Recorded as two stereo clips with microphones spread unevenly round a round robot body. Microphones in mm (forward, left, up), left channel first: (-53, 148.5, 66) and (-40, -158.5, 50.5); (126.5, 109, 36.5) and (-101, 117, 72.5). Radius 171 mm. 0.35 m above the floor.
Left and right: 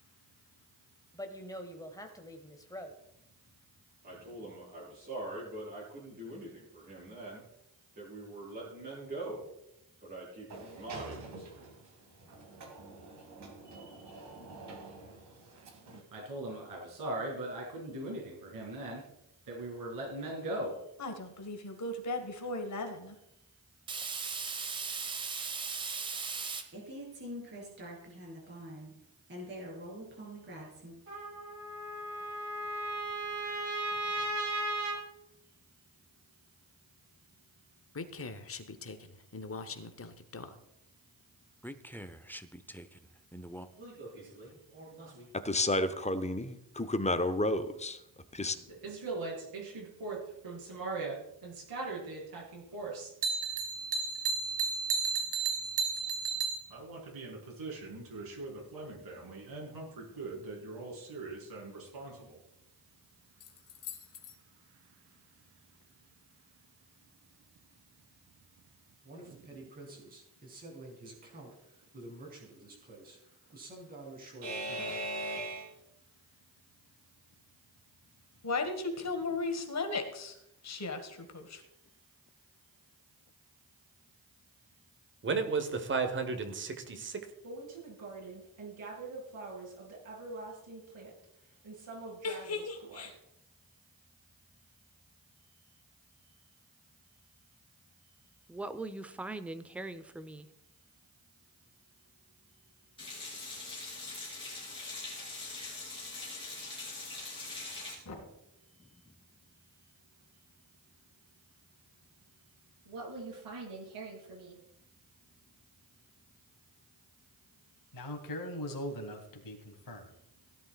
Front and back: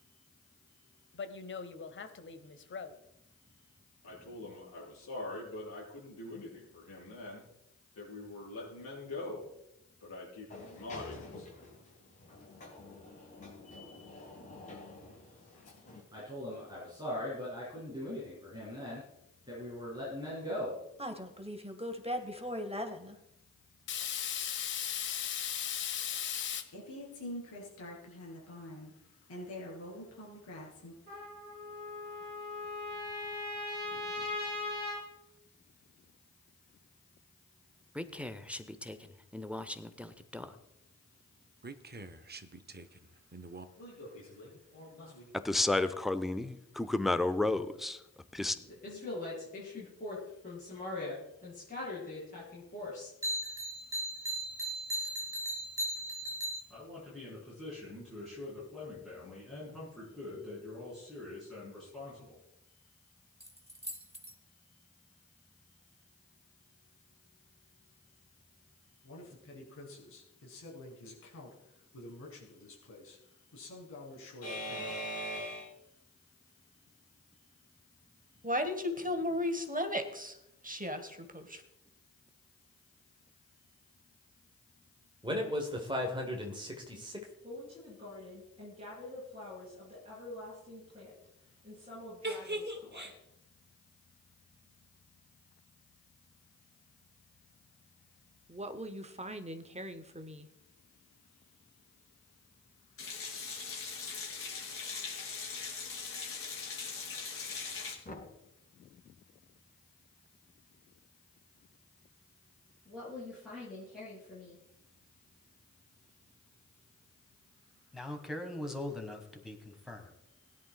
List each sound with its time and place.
1.1 s a woman speaking: 15° left, 1.6 m
4.0 s a man speaking: 25° right, 7.5 m
10.5 s a sliding door: 60° right, 3 m
16.1 s a man speaking: 105° right, 4.5 m
21.0 s a woman speaking: 110° left, 2.5 m
23.9 s frying: 15° right, 1.2 m
26.7 s a woman speaking: 30° right, 6 m
31.1 s a trumpet: 120° right, 8 m
38.0 s a man speaking: 85° left, 1.2 m
41.6 s a man speaking: 175° left, 1.0 m
43.8 s a man speaking: 35° right, 8 m
45.3 s a man speaking: 65° left, 0.8 m
48.7 s a woman speaking: 65° right, 7.5 m
53.2 s a bell: 100° right, 1.5 m
56.7 s a man speaking: 90° right, 6 m
63.4 s keys jangling: 110° left, 1.9 m
69.0 s a man speaking: 25° right, 4.5 m
74.4 s a buzzer: 40° right, 6.5 m
78.4 s a woman speaking: 120° left, 2.0 m
85.2 s a man speaking: 110° right, 1.8 m
87.4 s a woman speaking: 110° right, 9 m
92.2 s a giggle: 135° left, 2.5 m
98.5 s a woman speaking: 160° right, 0.9 m
103.0 s a running tap: 15° left, 4.5 m
108.0 s knocking: 45° left, 3.5 m
112.8 s a woman speaking: 90° right, 9.5 m
117.9 s a man speaking: 85° left, 2.5 m